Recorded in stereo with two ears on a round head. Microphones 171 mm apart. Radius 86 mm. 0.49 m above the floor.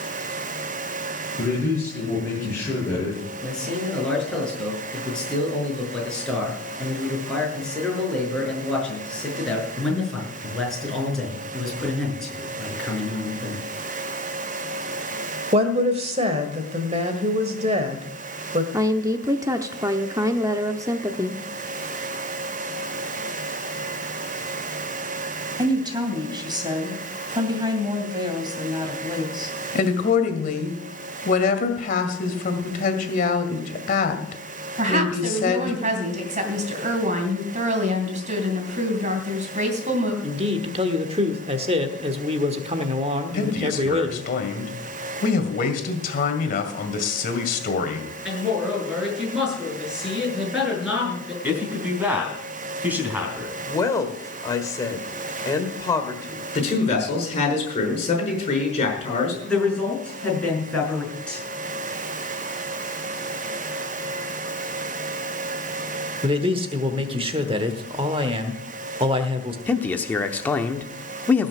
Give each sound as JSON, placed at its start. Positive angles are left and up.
{"t": 1.4, "sound": "a man speaking", "side_deg": 10, "distance_m": 9.0}
{"t": 3.4, "sound": "a man speaking", "side_deg": 5, "distance_m": 5.5}
{"t": 9.8, "sound": "a man speaking", "side_deg": 0, "distance_m": 5.5}
{"t": 15.5, "sound": "a woman speaking", "side_deg": -35, "distance_m": 1.6}
{"t": 18.7, "sound": "a woman speaking", "side_deg": -15, "distance_m": 0.7}
{"t": 25.6, "sound": "a woman speaking", "side_deg": -25, "distance_m": 2.5}
{"t": 29.8, "sound": "a woman speaking", "side_deg": 45, "distance_m": 2.0}
{"t": 34.8, "sound": "a woman speaking", "side_deg": -40, "distance_m": 3.0}
{"t": 40.2, "sound": "a man speaking", "side_deg": -30, "distance_m": 1.2}
{"t": 43.3, "sound": "a man speaking", "side_deg": 45, "distance_m": 2.0}
{"t": 48.2, "sound": "a woman speaking", "side_deg": -5, "distance_m": 8.0}
{"t": 51.4, "sound": "a man speaking", "side_deg": -10, "distance_m": 3.5}
{"t": 53.7, "sound": "a woman speaking", "side_deg": 20, "distance_m": 1.9}
{"t": 56.5, "sound": "a man speaking", "side_deg": 35, "distance_m": 6.0}
{"t": 59.4, "sound": "a woman speaking", "side_deg": 5, "distance_m": 6.0}
{"t": 66.2, "sound": "a man speaking", "side_deg": -25, "distance_m": 1.2}
{"t": 69.7, "sound": "a man speaking", "side_deg": 10, "distance_m": 0.9}